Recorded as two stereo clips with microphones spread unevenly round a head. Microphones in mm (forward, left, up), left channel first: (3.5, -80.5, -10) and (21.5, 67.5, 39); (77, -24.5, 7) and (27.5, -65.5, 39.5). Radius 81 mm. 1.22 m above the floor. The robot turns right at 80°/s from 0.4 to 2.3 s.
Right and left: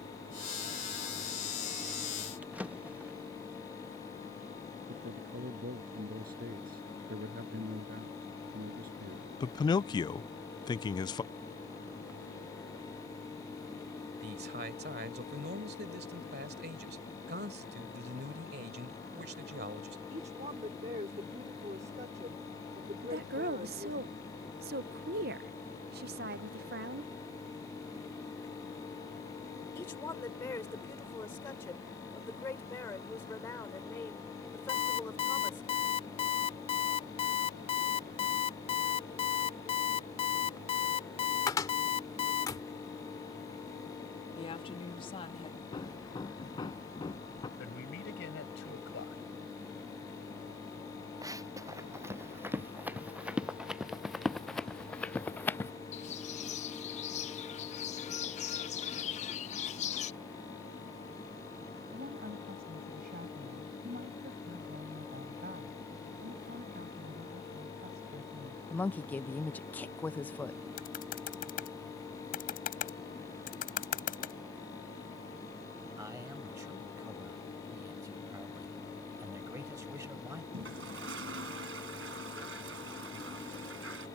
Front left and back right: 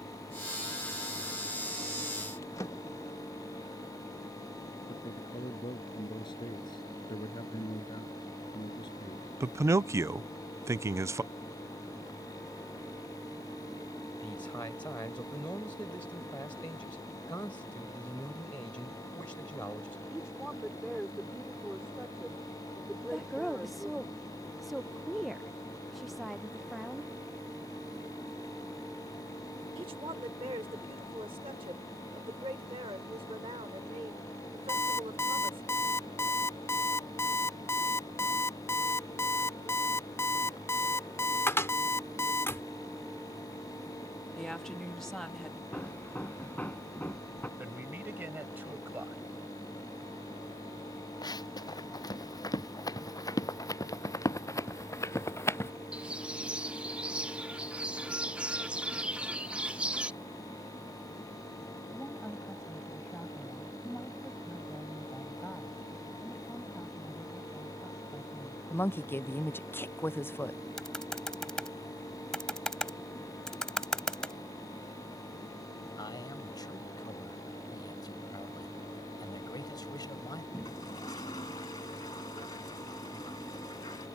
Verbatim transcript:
But Pinocchio, thinking his fa- These high tides of enormously distant past ages constitute the denuding agent which the geologist... Each one that bears the beautiful escutcheon of the great... That girl was so... so queer, she sighed with a frown. Each one that bears the beautiful escutcheon of the great baron whose renown and name the Festival of Thomas... The afternoon sun had... Then we meet again at two o'clock. The monkey gave the image a kick with his foot.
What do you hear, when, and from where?
2.4 s a drawer: 125° left
4.9 s a man speaking: 50° left
9.4 s a man speaking: 70° right
14.2 s a man speaking: 115° left
20.1 s a woman speaking: 135° left
23.0 s a woman speaking: 120° left
29.8 s a woman speaking: 175° right
34.7 s an alarm clock: 30° right
41.5 s a cupboard door: 25° right
44.3 s a woman speaking: 40° right
45.7 s hammering: 30° right
47.6 s a man speaking: 85° right
51.2 s running footsteps: 15° left; by 55.7 s 15° right
55.9 s a bird: 60° right
61.9 s a woman speaking: 125° left
68.7 s a woman speaking: 20° right
70.8 s typing on a keyboard: 55° right
76.0 s a man speaking: 15° left
80.5 s a toilet flushing: 95° left